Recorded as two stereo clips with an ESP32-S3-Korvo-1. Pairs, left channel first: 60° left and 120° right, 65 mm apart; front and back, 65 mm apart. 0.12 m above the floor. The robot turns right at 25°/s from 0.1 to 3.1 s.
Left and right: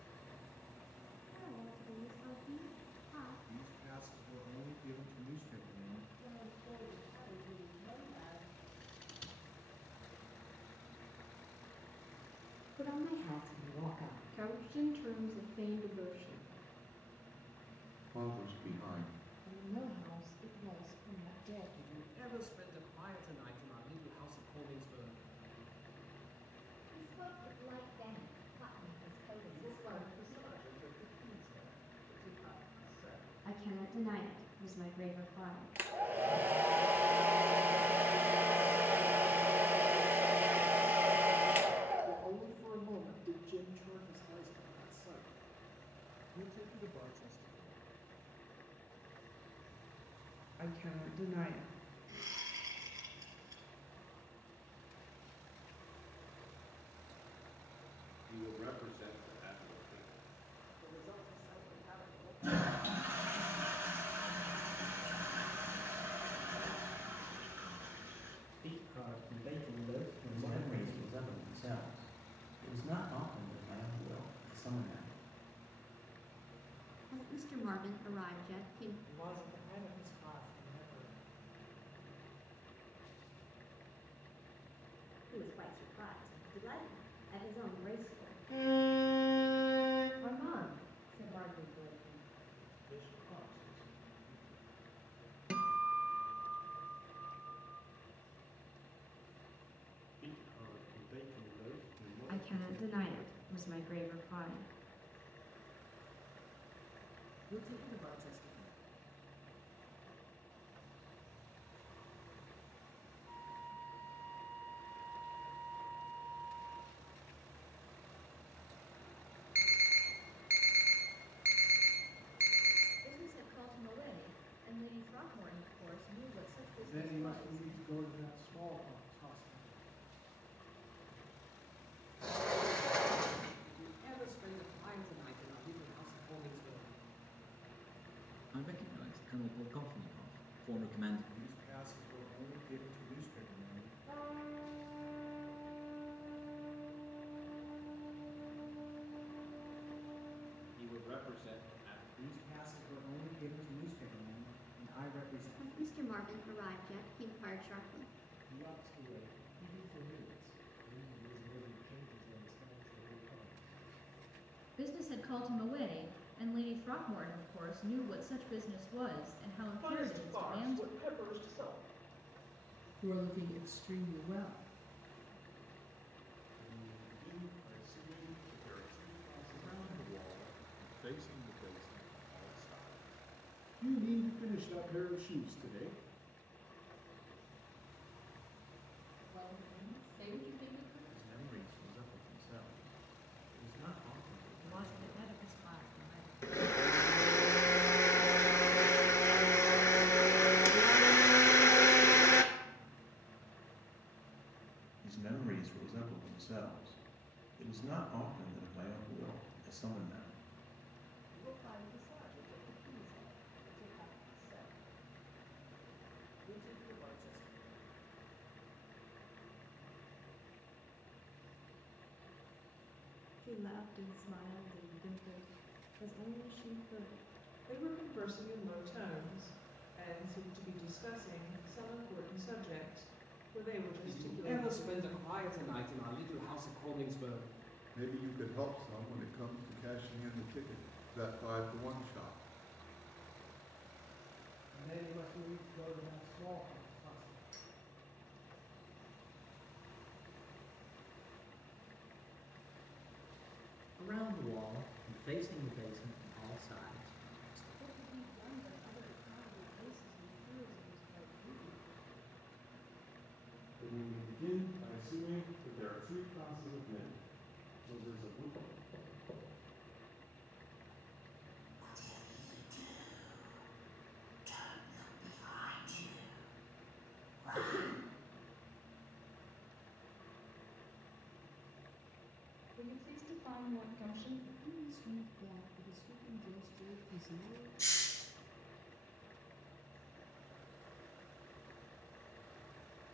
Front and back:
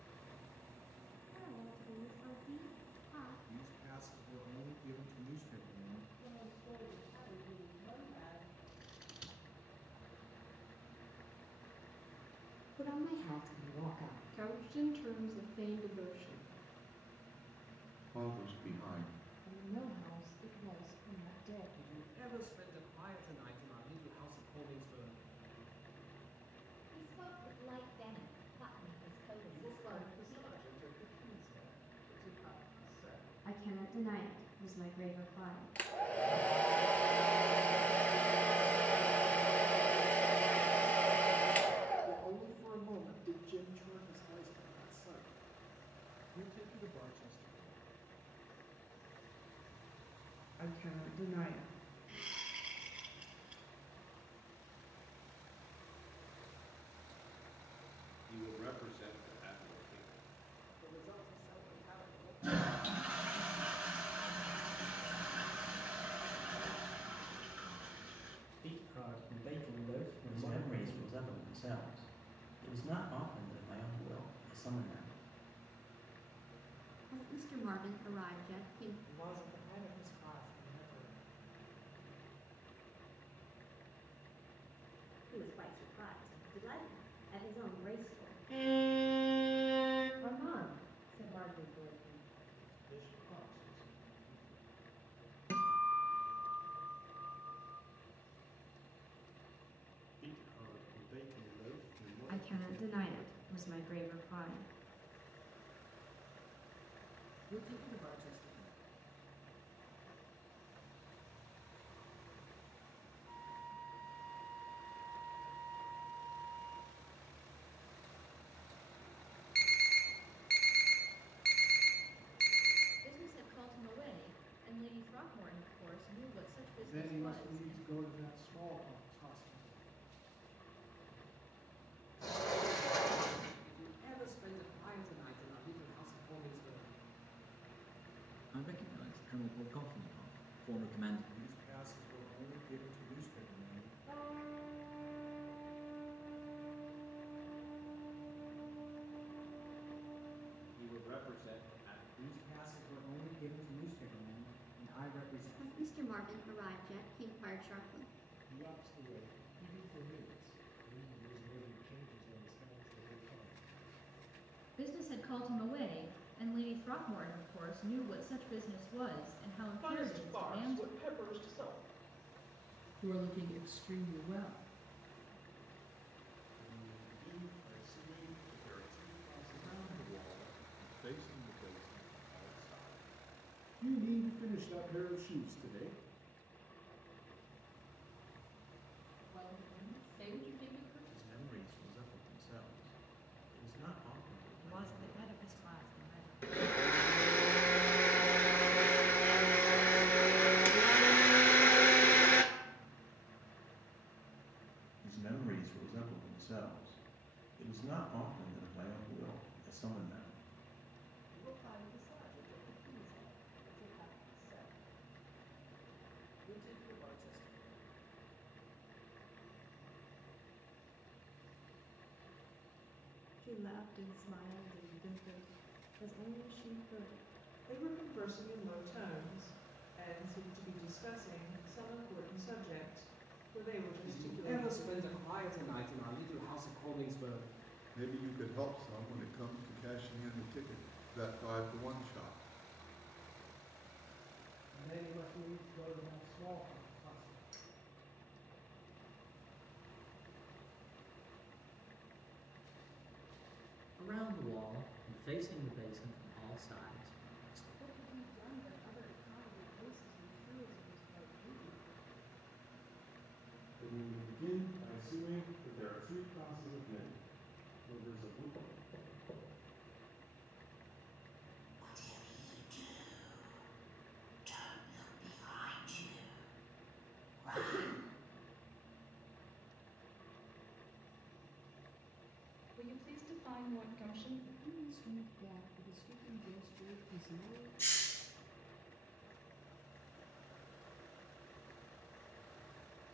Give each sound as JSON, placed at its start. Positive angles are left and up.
{"t": 1.3, "sound": "a woman speaking", "azimuth_deg": -55, "distance_m": 1.3}
{"t": 3.5, "sound": "a man speaking", "azimuth_deg": -165, "distance_m": 1.3}
{"t": 6.2, "sound": "a woman speaking", "azimuth_deg": 10, "distance_m": 4.0}
{"t": 8.7, "sound": "scissors", "azimuth_deg": 120, "distance_m": 1.2}
{"t": 12.8, "sound": "a woman speaking", "azimuth_deg": 15, "distance_m": 1.9}
{"t": 14.3, "sound": "a woman speaking", "azimuth_deg": -115, "distance_m": 1.3}
{"t": 18.1, "sound": "a man speaking", "azimuth_deg": -75, "distance_m": 2.5}
{"t": 19.4, "sound": "a woman speaking", "azimuth_deg": -25, "distance_m": 2.0}
{"t": 21.8, "sound": "a man speaking", "azimuth_deg": -175, "distance_m": 1.3}
{"t": 26.9, "sound": "a woman speaking", "azimuth_deg": -80, "distance_m": 2.5}
{"t": 29.5, "sound": "a man speaking", "azimuth_deg": -105, "distance_m": 1.8}
{"t": 33.5, "sound": "a woman speaking", "azimuth_deg": -30, "distance_m": 5.0}
{"t": 35.8, "sound": "a hair dryer", "azimuth_deg": -65, "distance_m": 0.6}
{"t": 42.0, "sound": "a woman speaking", "azimuth_deg": -65, "distance_m": 3.0}
{"t": 46.3, "sound": "a man speaking", "azimuth_deg": -115, "distance_m": 2.5}
{"t": 50.6, "sound": "a woman speaking", "azimuth_deg": -45, "distance_m": 1.7}
{"t": 52.1, "sound": "a whoosh", "azimuth_deg": -110, "distance_m": 2.5}
{"t": 58.3, "sound": "a man speaking", "azimuth_deg": -80, "distance_m": 1.8}
{"t": 60.8, "sound": "a woman speaking", "azimuth_deg": -15, "distance_m": 4.0}
{"t": 62.4, "sound": "a toilet flushing", "azimuth_deg": -125, "distance_m": 1.8}
{"t": 68.6, "sound": "a man speaking", "azimuth_deg": -55, "distance_m": 2.0}
{"t": 70.3, "sound": "a man speaking", "azimuth_deg": -75, "distance_m": 2.5}
{"t": 77.1, "sound": "a woman speaking", "azimuth_deg": 165, "distance_m": 1.2}
{"t": 79.1, "sound": "a man speaking", "azimuth_deg": 0, "distance_m": 3.0}
{"t": 85.3, "sound": "a woman speaking", "azimuth_deg": 35, "distance_m": 1.4}
{"t": 88.5, "sound": "a violin", "azimuth_deg": 75, "distance_m": 0.7}
{"t": 90.2, "sound": "a woman speaking", "azimuth_deg": -55, "distance_m": 2.5}
{"t": 92.6, "sound": "a man speaking", "azimuth_deg": 15, "distance_m": 3.5}
{"t": 95.5, "sound": "a guitar", "azimuth_deg": -50, "distance_m": 0.6}
{"t": 100.2, "sound": "a man speaking", "azimuth_deg": 95, "distance_m": 1.3}
{"t": 102.3, "sound": "a woman speaking", "azimuth_deg": 35, "distance_m": 1.1}
{"t": 107.5, "sound": "a man speaking", "azimuth_deg": -125, "distance_m": 1.8}
{"t": 113.2, "sound": "a flute", "azimuth_deg": 35, "distance_m": 1.4}
{"t": 119.5, "sound": "an alarm", "azimuth_deg": -85, "distance_m": 1.7}
{"t": 123.0, "sound": "a woman speaking", "azimuth_deg": -110, "distance_m": 1.6}
{"t": 126.8, "sound": "a man speaking", "azimuth_deg": 60, "distance_m": 1.2}
{"t": 132.2, "sound": "a sliding door", "azimuth_deg": -15, "distance_m": 1.0}
{"t": 133.7, "sound": "a man speaking", "azimuth_deg": 5, "distance_m": 2.0}
{"t": 138.5, "sound": "a man speaking", "azimuth_deg": -50, "distance_m": 1.2}
{"t": 141.3, "sound": "a man speaking", "azimuth_deg": 180, "distance_m": 1.2}
{"t": 144.0, "sound": "a trumpet", "azimuth_deg": -85, "distance_m": 2.5}
{"t": 150.8, "sound": "a man speaking", "azimuth_deg": -30, "distance_m": 2.5}
{"t": 152.2, "sound": "a man speaking", "azimuth_deg": -20, "distance_m": 1.8}
{"t": 155.6, "sound": "a woman speaking", "azimuth_deg": 110, "distance_m": 1.2}
{"t": 158.5, "sound": "a man speaking", "azimuth_deg": -110, "distance_m": 2.0}
{"t": 164.8, "sound": "a woman speaking", "azimuth_deg": -50, "distance_m": 1.3}
{"t": 169.8, "sound": "a woman speaking", "azimuth_deg": -85, "distance_m": 3.0}
{"t": 173.0, "sound": "a woman speaking", "azimuth_deg": -120, "distance_m": 1.9}
{"t": 176.6, "sound": "a man speaking", "azimuth_deg": 55, "distance_m": 1.7}
{"t": 179.5, "sound": "a man speaking", "azimuth_deg": -30, "distance_m": 1.4}
{"t": 183.8, "sound": "a man speaking", "azimuth_deg": -175, "distance_m": 1.5}
{"t": 189.3, "sound": "a woman speaking", "azimuth_deg": -65, "distance_m": 3.5}
{"t": 191.1, "sound": "a man speaking", "azimuth_deg": -105, "distance_m": 1.8}
{"t": 194.6, "sound": "a man speaking", "azimuth_deg": -65, "distance_m": 1.2}
{"t": 196.4, "sound": "a blender", "azimuth_deg": 45, "distance_m": 0.6}
{"t": 205.0, "sound": "a man speaking", "azimuth_deg": -30, "distance_m": 2.0}
{"t": 211.3, "sound": "a man speaking", "azimuth_deg": -35, "distance_m": 3.5}
{"t": 216.5, "sound": "a man speaking", "azimuth_deg": 10, "distance_m": 2.5}
{"t": 223.4, "sound": "a woman speaking", "azimuth_deg": 40, "distance_m": 1.4}
{"t": 227.7, "sound": "a woman speaking", "azimuth_deg": 10, "distance_m": 2.0}
{"t": 234.1, "sound": "a man speaking", "azimuth_deg": -15, "distance_m": 3.5}
{"t": 237.9, "sound": "a man speaking", "azimuth_deg": -75, "distance_m": 1.8}
{"t": 244.7, "sound": "a man speaking", "azimuth_deg": -15, "distance_m": 2.0}
{"t": 247.5, "sound": "a clink", "azimuth_deg": 20, "distance_m": 3.0}
{"t": 254.0, "sound": "a man speaking", "azimuth_deg": 100, "distance_m": 1.7}
{"t": 257.8, "sound": "a woman speaking", "azimuth_deg": -60, "distance_m": 2.5}
{"t": 263.8, "sound": "a man speaking", "azimuth_deg": 5, "distance_m": 4.0}
{"t": 268.6, "sound": "knocking", "azimuth_deg": -15, "distance_m": 4.0}
{"t": 271.8, "sound": "whispering", "azimuth_deg": -85, "distance_m": 3.0}
{"t": 277.6, "sound": "a cough", "azimuth_deg": -5, "distance_m": 4.0}
{"t": 282.8, "sound": "a woman speaking", "azimuth_deg": -100, "distance_m": 1.9}
{"t": 284.4, "sound": "a woman speaking", "azimuth_deg": -110, "distance_m": 2.5}
{"t": 287.8, "sound": "a hiss", "azimuth_deg": 40, "distance_m": 1.7}